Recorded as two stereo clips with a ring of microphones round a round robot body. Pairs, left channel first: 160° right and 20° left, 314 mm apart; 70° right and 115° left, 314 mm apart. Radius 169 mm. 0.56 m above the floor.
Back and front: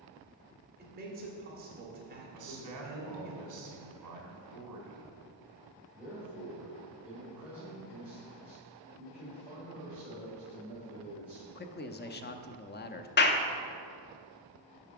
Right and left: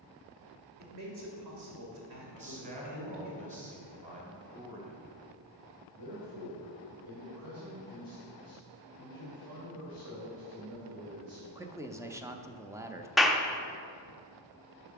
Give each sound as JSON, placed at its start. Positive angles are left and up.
{"t": 0.8, "sound": "a man speaking", "azimuth_deg": 80, "distance_m": 2.5}
{"t": 2.3, "sound": "a man speaking", "azimuth_deg": 45, "distance_m": 2.5}
{"t": 5.9, "sound": "a man speaking", "azimuth_deg": 105, "distance_m": 3.0}
{"t": 11.6, "sound": "a man speaking", "azimuth_deg": -175, "distance_m": 0.6}
{"t": 13.2, "sound": "a clap", "azimuth_deg": -160, "distance_m": 0.7}